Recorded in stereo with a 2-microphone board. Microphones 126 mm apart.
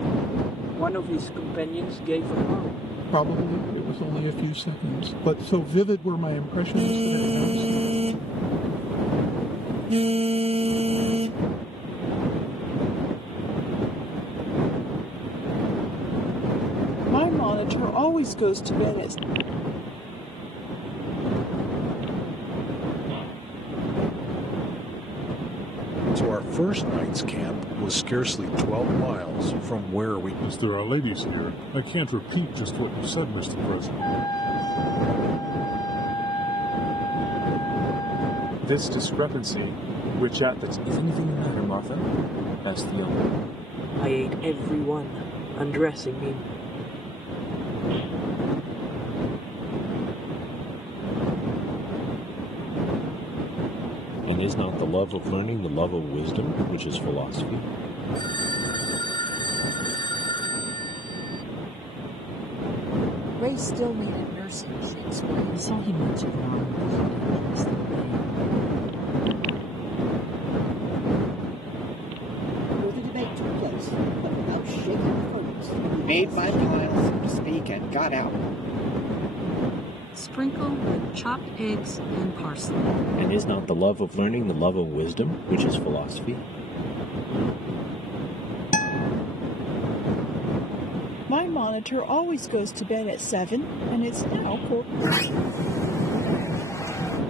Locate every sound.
0.8 s a woman speaking: 15° left (ahead or behind); by 3.0 s centre (ahead or behind)
3.1 s a man speaking: 45° left (ahead or behind)
6.7 s a phone buzzing: 50° right (ahead or behind)
17.1 s a woman speaking: 50° left (ahead or behind)
26.2 s a man speaking: centre (ahead or behind)
30.4 s a man speaking: 35° left (ahead or behind)
34.0 s a trumpet: 30° left (ahead or behind)
38.6 s a man speaking: 35° right (ahead or behind)
40.9 s a man speaking: 35° left (ahead or behind)
44.0 s a woman speaking: centre (ahead or behind)
54.3 s a man speaking: 50° left (ahead or behind)
58.1 s a phone ringing: 35° left (ahead or behind)
63.4 s a woman speaking: 25° right (ahead or behind)
65.5 s a woman speaking: 50° left (ahead or behind)
72.8 s a man speaking: 80° right
76.1 s a woman speaking: 70° left (ahead or behind)
80.2 s a woman speaking: 5° left (ahead or behind)
83.2 s a man speaking: 70° left (ahead or behind)
88.7 s a guitar: 80° left
91.3 s a woman speaking: 70° left (ahead or behind)
94.9 s a sliding door: 20° left (ahead or behind)